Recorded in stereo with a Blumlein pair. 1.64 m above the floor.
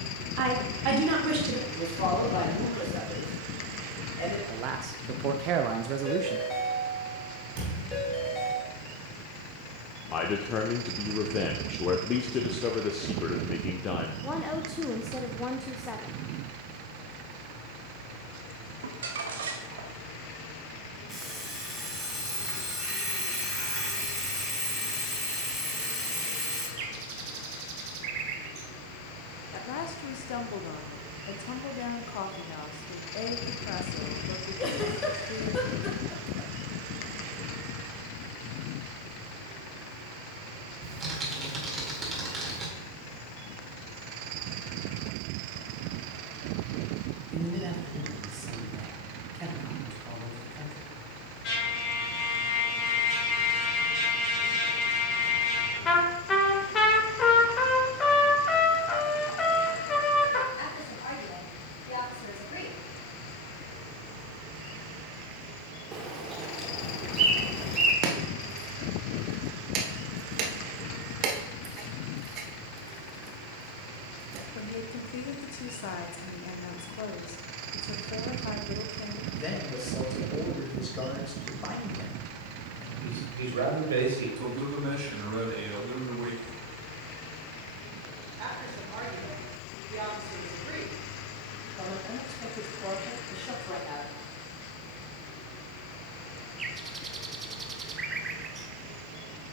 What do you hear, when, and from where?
0.4 s a woman speaking: 40° right, 1.6 m
1.7 s a man speaking: 65° left, 3 m
4.5 s a man speaking: 40° right, 0.5 m
6.0 s a ringtone: 15° left, 2 m
7.6 s a thud: 45° right, 3 m
10.1 s a man speaking: 30° left, 0.7 m
14.2 s a woman speaking: 15° left, 0.7 m
18.8 s crumpling: 65° right, 0.8 m
21.1 s an alarm clock: 5° left, 2.5 m
26.8 s a bird: 45° right, 1.0 m
29.5 s a woman speaking: 50° left, 0.7 m
34.6 s a giggle: 20° left, 1.6 m
40.8 s typing on a keyboard: 15° right, 2 m
47.3 s a man speaking: 20° right, 3 m
51.4 s a trumpet: 35° left, 3.5 m
55.9 s a trumpet: 20° left, 1.3 m
60.6 s a woman speaking: 70° left, 2.5 m
65.9 s a bird: 25° right, 1.5 m
68.0 s chopping: 40° right, 1.0 m
74.5 s a woman speaking: 55° left, 1.0 m
79.3 s a man speaking: 30° left, 2.5 m
83.0 s a man speaking: 60° right, 1.9 m
84.4 s a man speaking: 40° right, 2.5 m
86.4 s knocking: 50° left, 0.8 m
88.4 s a woman speaking: 45° right, 1.7 m
91.8 s a woman speaking: 25° left, 2.5 m
96.6 s a bird: 20° right, 0.7 m